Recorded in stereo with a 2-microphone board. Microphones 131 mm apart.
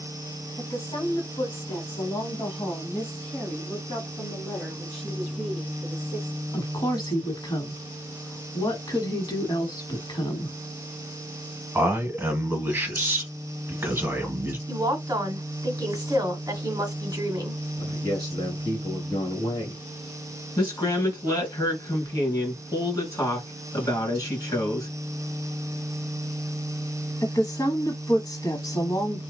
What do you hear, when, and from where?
0.6 s a woman speaking: 40° left (ahead or behind), 1.7 m; by 6.4 s centre (ahead or behind), 3 m
6.5 s a woman speaking: 35° left (ahead or behind), 1.4 m
11.8 s a man speaking: 20° right (ahead or behind), 1.2 m
14.7 s a woman speaking: 30° right (ahead or behind), 1.3 m
17.8 s a man speaking: 35° left (ahead or behind), 1.8 m
20.6 s a man speaking: 25° left (ahead or behind), 2.5 m
27.2 s a woman speaking: 30° left (ahead or behind), 1.1 m